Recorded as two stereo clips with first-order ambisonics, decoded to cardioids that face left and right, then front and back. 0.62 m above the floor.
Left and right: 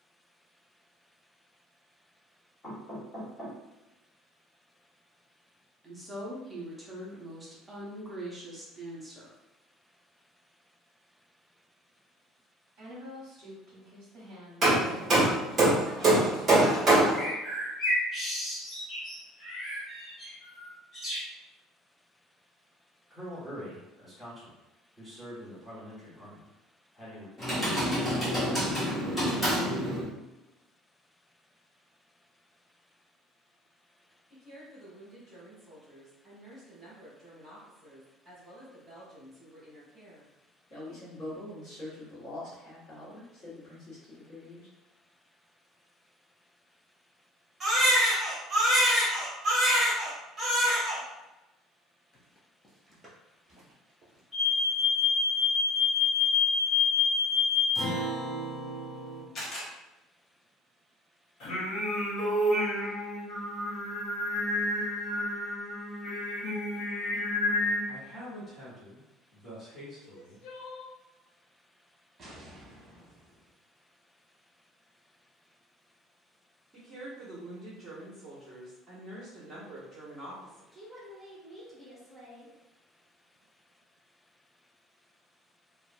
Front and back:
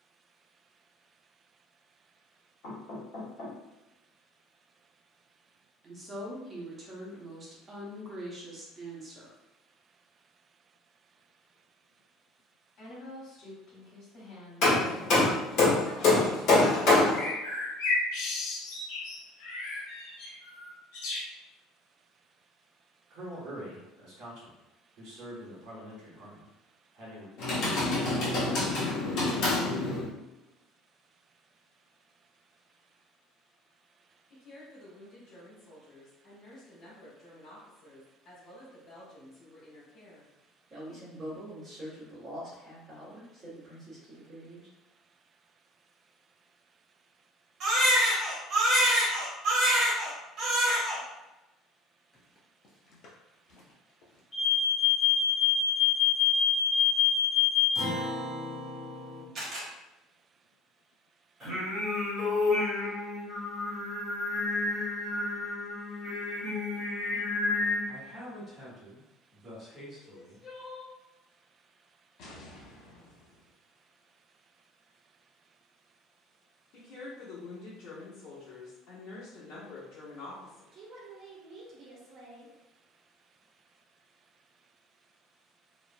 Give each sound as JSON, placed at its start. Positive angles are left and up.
{"t": 2.6, "sound": "knocking", "azimuth_deg": 25, "distance_m": 1.4}
{"t": 5.8, "sound": "a woman speaking", "azimuth_deg": -155, "distance_m": 0.6}
{"t": 12.8, "sound": "a woman speaking", "azimuth_deg": -40, "distance_m": 1.6}
{"t": 14.6, "sound": "hammering", "azimuth_deg": -25, "distance_m": 1.3}
{"t": 17.1, "sound": "a bird", "azimuth_deg": 15, "distance_m": 0.9}
{"t": 23.1, "sound": "a man speaking", "azimuth_deg": -175, "distance_m": 1.4}
{"t": 27.4, "sound": "typing on a keyboard", "azimuth_deg": 15, "distance_m": 0.9}
{"t": 34.3, "sound": "a woman speaking", "azimuth_deg": -15, "distance_m": 1.6}
{"t": 40.7, "sound": "a man speaking", "azimuth_deg": 105, "distance_m": 1.7}
{"t": 47.6, "sound": "a baby crying", "azimuth_deg": -155, "distance_m": 0.8}
{"t": 52.1, "sound": "footsteps", "azimuth_deg": 75, "distance_m": 0.6}
{"t": 54.3, "sound": "an alarm", "azimuth_deg": -20, "distance_m": 1.7}
{"t": 57.8, "sound": "a guitar", "azimuth_deg": 175, "distance_m": 1.0}
{"t": 59.4, "sound": "a camera shutter", "azimuth_deg": 135, "distance_m": 1.0}
{"t": 61.4, "sound": "singing", "azimuth_deg": 100, "distance_m": 1.4}
{"t": 67.9, "sound": "a man speaking", "azimuth_deg": 130, "distance_m": 1.2}
{"t": 70.0, "sound": "crying", "azimuth_deg": 75, "distance_m": 0.6}
{"t": 72.2, "sound": "an explosion", "azimuth_deg": -25, "distance_m": 0.8}
{"t": 76.7, "sound": "a woman speaking", "azimuth_deg": -10, "distance_m": 1.2}
{"t": 80.7, "sound": "a woman speaking", "azimuth_deg": -170, "distance_m": 0.7}